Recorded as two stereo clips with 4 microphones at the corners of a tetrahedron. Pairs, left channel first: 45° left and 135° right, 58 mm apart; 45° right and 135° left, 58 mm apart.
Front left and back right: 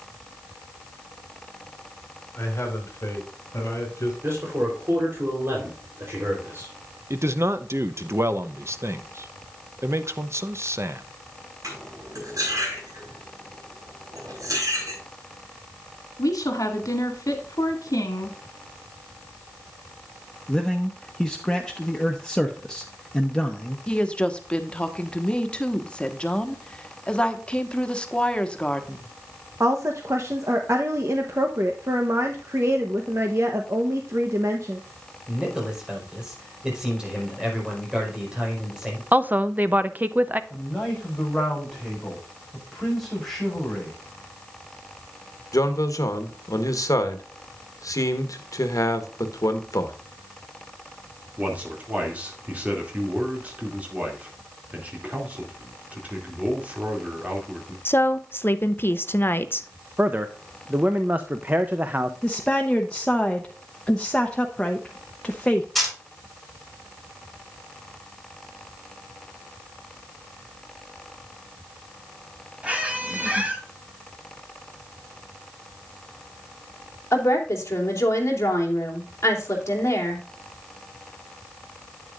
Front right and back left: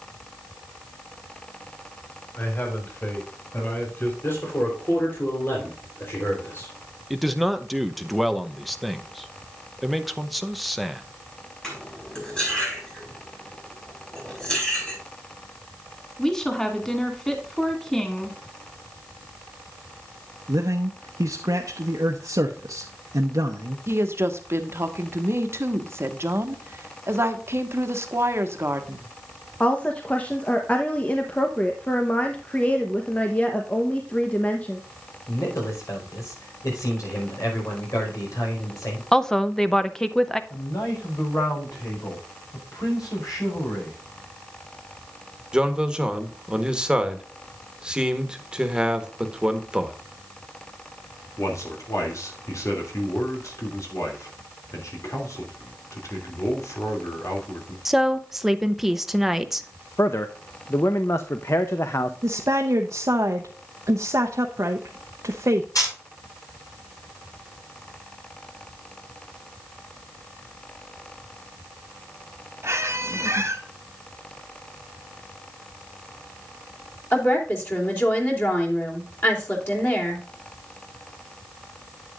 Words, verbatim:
I haven't, Fate, and I have to just before a quarter to eleven that you heard this. It does not do to dwell on these things. It makes one so sad. We shall have a dinner fit for a king. Living, he scratched the earth's surface, and dying... He has just been talking to me, too, said John, as I came through the squire's garden. All such questions are utterly inappropriate for a mind created with an idea of only three dimensions. Nicholas felt this. It seemed to him that everyone regarded the Italian in the same... Also, they bought a cake with... A Knight of the Round Table, a prince of chivalry. Jean Valjean, on his side, seemed to have but one thought. Once or twice, he said a few words to his wife, and she counseled him to take no further outward... So, sleep in peace tonight. Further, the women must repair to the house. The Spaniard sighed, and sat upright, to fate. A breakfast room adjoined the drawing room. I slipped in there.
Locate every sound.
2.4 s a man speaking: 5° right, 4.5 m; by 4.1 s 10° left, 5 m
4.2 s a man speaking: 90° right, 3.5 m
7.1 s a man speaking: 135° right, 0.7 m
11.6 s cutlery clinking: 120° right, 5 m
16.2 s a woman speaking: 35° left, 2 m
20.5 s a man speaking: 125° left, 0.9 m
23.9 s a woman speaking: 110° left, 1.2 m
29.6 s a woman speaking: 110° right, 1.0 m
35.3 s a man speaking: 60° right, 5 m
39.1 s a woman speaking: 115° right, 0.6 m
40.5 s a man speaking: 40° right, 6 m
45.5 s a man speaking: 60° left, 1.2 m
51.4 s a man speaking: 70° right, 2.5 m
57.9 s a woman speaking: 50° left, 0.7 m
60.0 s a man speaking: 75° right, 0.6 m
62.2 s a woman speaking: 120° left, 0.8 m
65.8 s a camera shutter: 45° right, 8 m
72.6 s a squeak: 160° left, 1.5 m
77.1 s a woman speaking: 5° left, 3 m